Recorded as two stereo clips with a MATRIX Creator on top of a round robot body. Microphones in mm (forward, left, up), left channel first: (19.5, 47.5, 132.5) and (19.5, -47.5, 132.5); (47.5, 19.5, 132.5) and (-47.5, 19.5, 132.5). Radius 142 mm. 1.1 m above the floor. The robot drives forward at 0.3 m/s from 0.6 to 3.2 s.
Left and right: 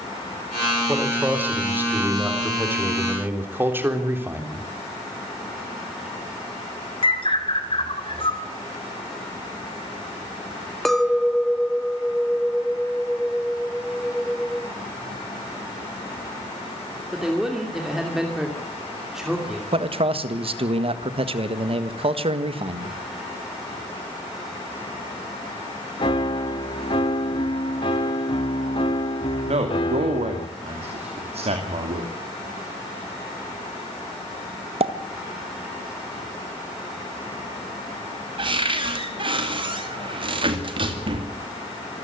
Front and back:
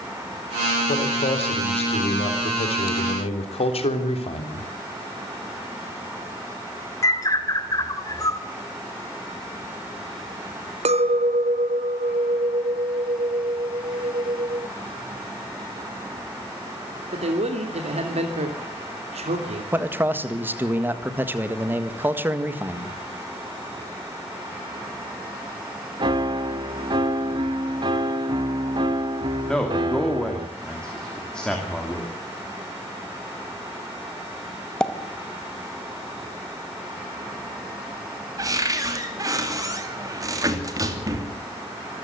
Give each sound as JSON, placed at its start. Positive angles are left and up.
{"t": 0.9, "sound": "a man speaking", "azimuth_deg": -20, "distance_m": 4.0}
{"t": 7.0, "sound": "a bird", "azimuth_deg": 55, "distance_m": 2.0}
{"t": 10.8, "sound": "a clink", "azimuth_deg": 180, "distance_m": 1.1}
{"t": 17.1, "sound": "a man speaking", "azimuth_deg": -175, "distance_m": 3.0}
{"t": 19.7, "sound": "a man speaking", "azimuth_deg": -110, "distance_m": 1.8}
{"t": 26.0, "sound": "a piano", "azimuth_deg": 135, "distance_m": 0.8}
{"t": 29.5, "sound": "a man speaking", "azimuth_deg": -85, "distance_m": 2.5}
{"t": 34.8, "sound": "a pop", "azimuth_deg": -80, "distance_m": 1.9}
{"t": 38.4, "sound": "a cupboard door", "azimuth_deg": -125, "distance_m": 2.5}